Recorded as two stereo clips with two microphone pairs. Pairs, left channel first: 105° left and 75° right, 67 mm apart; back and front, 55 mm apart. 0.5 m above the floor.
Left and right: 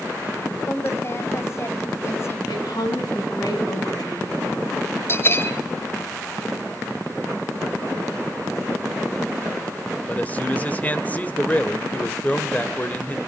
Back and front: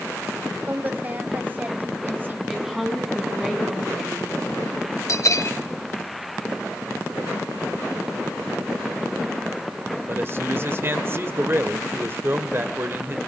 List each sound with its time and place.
0.6 s a woman speaking: 55° left, 3.5 m
2.5 s a woman speaking: 85° left, 5 m
5.1 s a bell: 155° left, 1.2 m
10.1 s a man speaking: 40° left, 1.8 m